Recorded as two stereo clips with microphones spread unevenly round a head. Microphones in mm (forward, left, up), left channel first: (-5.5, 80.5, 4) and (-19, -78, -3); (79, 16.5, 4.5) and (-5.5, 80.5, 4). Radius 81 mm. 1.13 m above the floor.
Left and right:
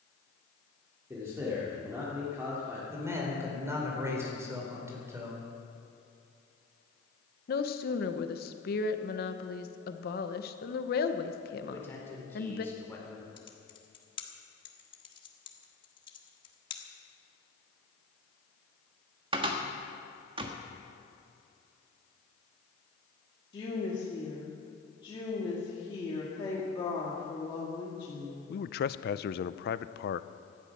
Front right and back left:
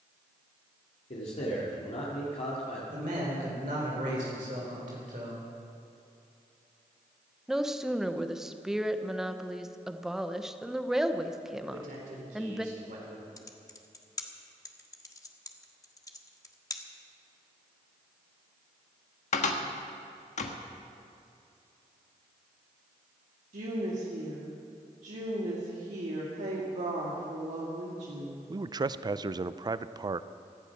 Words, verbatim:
It is there, monotony caused by The man could not have raised himself on tiptoe. No sooner were the spirit monopolies abolished than the railways came up, attentive and ba- keys to weapon. June is here. June is here. Thank God for lovely June. We were trespassers in a private park.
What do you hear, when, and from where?
1.1 s a man speaking: 20° right, 2.5 m
2.9 s a man speaking: 170° right, 3.5 m
7.5 s a woman speaking: 55° left, 1.0 m
11.7 s a man speaking: 160° left, 4 m
13.4 s typing on a keyboard: 20° left, 1.4 m
19.3 s a cupboard door: 30° right, 1.3 m
23.5 s a woman speaking: 150° left, 2 m
28.5 s a man speaking: 95° left, 0.6 m